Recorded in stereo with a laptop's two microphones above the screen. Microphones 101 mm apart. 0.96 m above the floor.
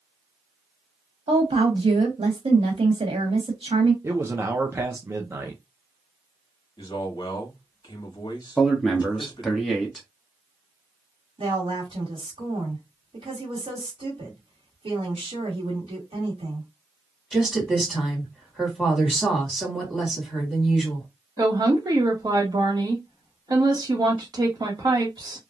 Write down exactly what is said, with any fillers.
Oh, pardieu, less than nothing, said Aramis, a charming... It was an hour past midnight. Is all well? Came a voice. Colored members, thirty-eight. They all laughed him to scorn, because he was so stupid, feeling sure he wouldn't do anything. Just at this time, her father saw somewhat less of her than usual. Go hungry, replied Barney, unless you want to take my pipes.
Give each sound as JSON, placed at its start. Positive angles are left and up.
{"t": 1.3, "sound": "a woman speaking", "side_deg": -75, "distance_m": 1.1}
{"t": 4.0, "sound": "a man speaking", "side_deg": -25, "distance_m": 0.6}
{"t": 6.8, "sound": "a man speaking", "side_deg": 45, "distance_m": 1.4}
{"t": 8.6, "sound": "a man speaking", "side_deg": 0, "distance_m": 1.3}
{"t": 11.4, "sound": "a woman speaking", "side_deg": -80, "distance_m": 1.3}
{"t": 17.3, "sound": "a woman speaking", "side_deg": 0, "distance_m": 2.0}
{"t": 21.4, "sound": "a woman speaking", "side_deg": -45, "distance_m": 1.1}